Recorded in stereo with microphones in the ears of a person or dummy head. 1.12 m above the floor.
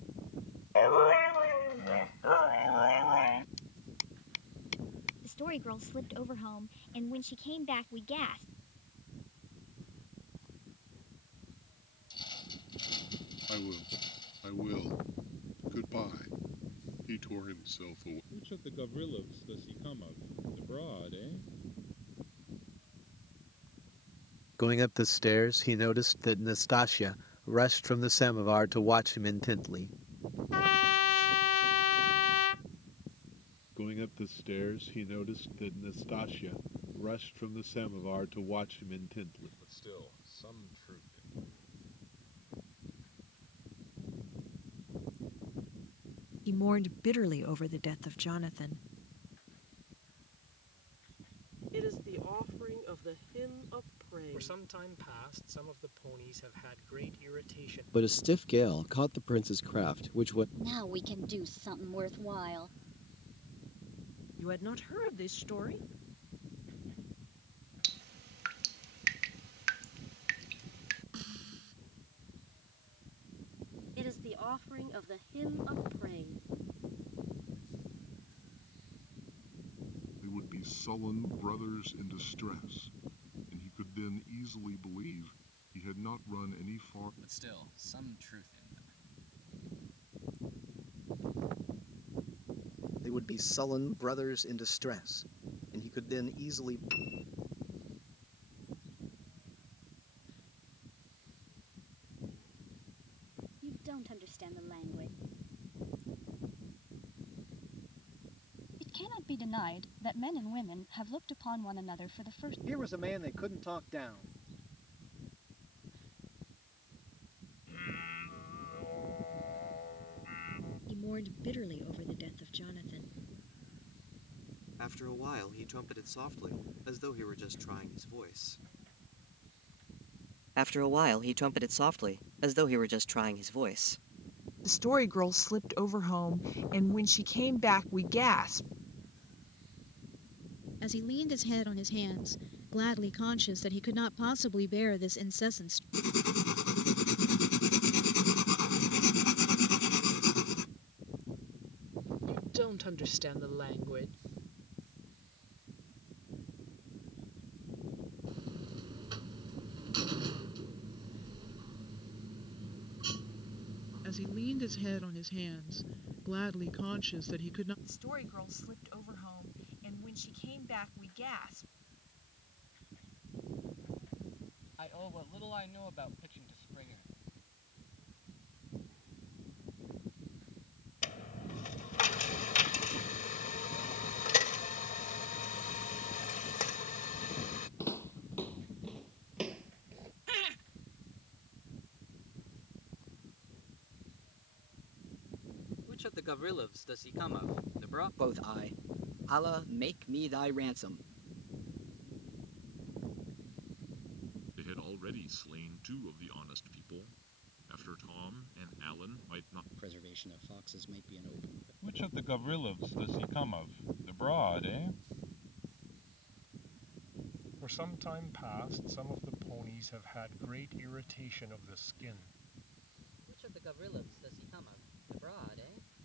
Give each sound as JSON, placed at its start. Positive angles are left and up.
{"t": 0.8, "sound": "a dog barking", "side_deg": 50}
{"t": 3.6, "sound": "a clap", "side_deg": 35}
{"t": 5.2, "sound": "a woman speaking", "side_deg": 35}
{"t": 12.1, "sound": "a rattle", "side_deg": 20}
{"t": 13.5, "sound": "a man speaking", "side_deg": 45}
{"t": 18.3, "sound": "a man speaking", "side_deg": 30}
{"t": 24.6, "sound": "a man speaking", "side_deg": 15}
{"t": 30.5, "sound": "a trumpet", "side_deg": 70}
{"t": 33.8, "sound": "a man speaking", "side_deg": 30}
{"t": 39.6, "sound": "a man speaking", "side_deg": 20}
{"t": 46.5, "sound": "a woman speaking", "side_deg": 65}
{"t": 51.7, "sound": "a woman speaking", "side_deg": -60}
{"t": 54.3, "sound": "a man speaking", "side_deg": -75}
{"t": 57.9, "sound": "a man speaking", "side_deg": 25}
{"t": 60.5, "sound": "a woman speaking", "side_deg": -25}
{"t": 64.4, "sound": "a woman speaking", "side_deg": 55}
{"t": 67.8, "sound": "dripping", "side_deg": -55}
{"t": 71.1, "sound": "a snare drum", "side_deg": -85}
{"t": 74.0, "sound": "a woman speaking", "side_deg": -65}
{"t": 80.2, "sound": "a man speaking", "side_deg": 35}
{"t": 87.2, "sound": "a man speaking", "side_deg": -75}
{"t": 93.0, "sound": "a man speaking", "side_deg": 15}
{"t": 96.9, "sound": "a piano", "side_deg": 55}
{"t": 103.6, "sound": "a woman speaking", "side_deg": -40}
{"t": 108.8, "sound": "a woman speaking", "side_deg": 20}
{"t": 112.7, "sound": "a man speaking", "side_deg": 0}
{"t": 117.7, "sound": "singing", "side_deg": 45}
{"t": 120.9, "sound": "a woman speaking", "side_deg": 35}
{"t": 124.8, "sound": "a man speaking", "side_deg": 80}
{"t": 130.6, "sound": "a man speaking", "side_deg": -55}
{"t": 134.7, "sound": "a woman speaking", "side_deg": 10}
{"t": 140.8, "sound": "a woman speaking", "side_deg": 50}
{"t": 145.9, "sound": "writing", "side_deg": 65}
{"t": 152.3, "sound": "a woman speaking", "side_deg": -70}
{"t": 158.3, "sound": "a buzzer", "side_deg": -25}
{"t": 164.0, "sound": "a woman speaking", "side_deg": 0}
{"t": 167.8, "sound": "a woman speaking", "side_deg": 75}
{"t": 174.8, "sound": "a man speaking", "side_deg": 30}
{"t": 181.0, "sound": "a dropped coin", "side_deg": 35}
{"t": 187.8, "sound": "footsteps", "side_deg": 10}
{"t": 190.3, "sound": "laughter", "side_deg": -65}
{"t": 195.9, "sound": "a man speaking", "side_deg": 75}
{"t": 198.2, "sound": "a man speaking", "side_deg": -65}
{"t": 204.6, "sound": "a man speaking", "side_deg": -80}
{"t": 209.7, "sound": "a man speaking", "side_deg": -35}
{"t": 211.8, "sound": "a man speaking", "side_deg": 35}
{"t": 217.6, "sound": "a man speaking", "side_deg": -15}
{"t": 223.3, "sound": "a man speaking", "side_deg": -85}